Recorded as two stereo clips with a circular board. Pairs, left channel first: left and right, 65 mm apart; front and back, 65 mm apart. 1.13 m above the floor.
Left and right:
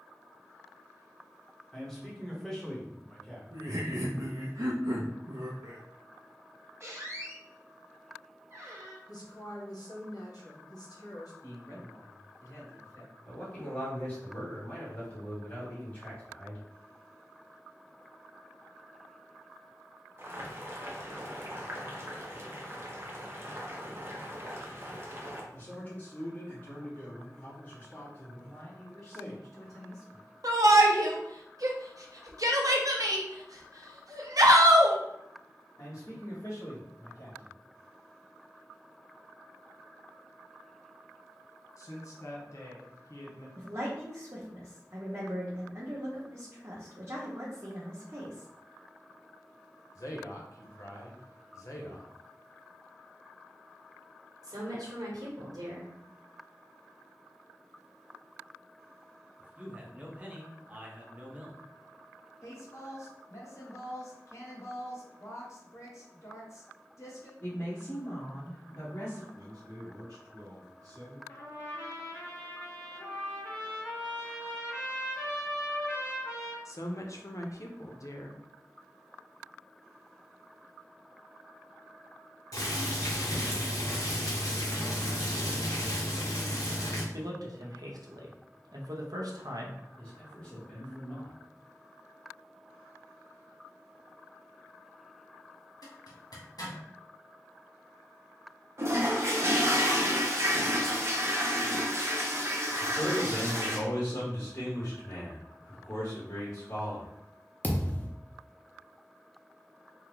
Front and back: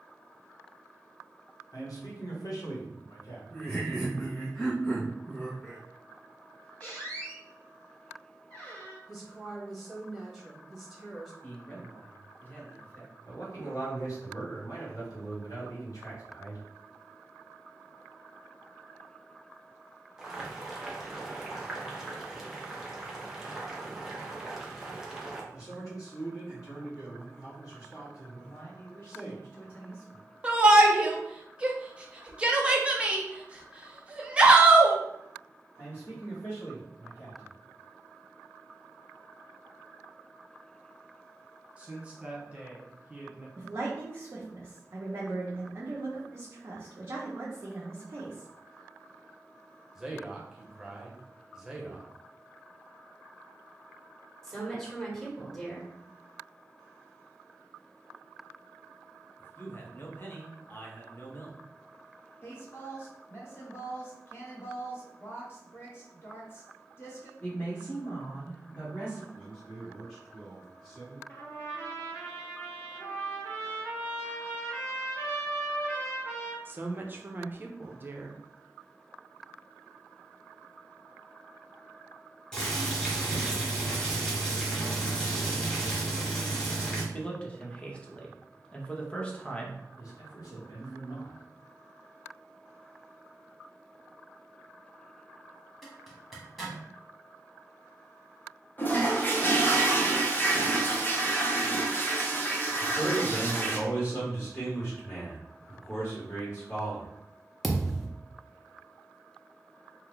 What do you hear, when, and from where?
1.7 s a man speaking: 10° left, 1.0 m
3.5 s laughter: 85° right, 0.5 m
6.8 s a squeak: 65° right, 1.0 m
9.1 s a woman speaking: 85° left, 1.0 m
11.4 s a man speaking: 55° left, 1.2 m
13.3 s a man speaking: 30° left, 1.9 m
20.2 s boiling: 100° right, 0.7 m
25.5 s a man speaking: 25° left, 1.9 m
28.4 s a man speaking: 50° left, 1.7 m
30.4 s a shout: 110° right, 0.7 m
35.8 s a man speaking: 50° left, 1.1 m
41.8 s a man speaking: 110° left, 0.9 m
43.6 s a woman speaking: 135° right, 0.7 m
50.0 s a man speaking: 100° left, 0.8 m
54.4 s a woman speaking: 90° right, 1.2 m
59.4 s a man speaking: 35° right, 0.7 m
62.4 s a woman speaking: 50° left, 1.2 m
67.4 s a woman speaking: 50° left, 1.3 m
69.3 s a man speaking: 100° right, 1.3 m
71.3 s a trumpet: 50° left, 1.4 m
76.7 s a woman speaking: 120° left, 0.5 m
82.5 s boiling: 75° left, 1.3 m
87.1 s a man speaking: 75° right, 0.7 m
90.0 s a man speaking: 15° left, 0.9 m
95.8 s a zipper: 85° left, 1.1 m
98.8 s a toilet flushing: 55° right, 0.6 m
102.8 s a man speaking: 50° left, 1.9 m
107.6 s a thud: 100° left, 0.5 m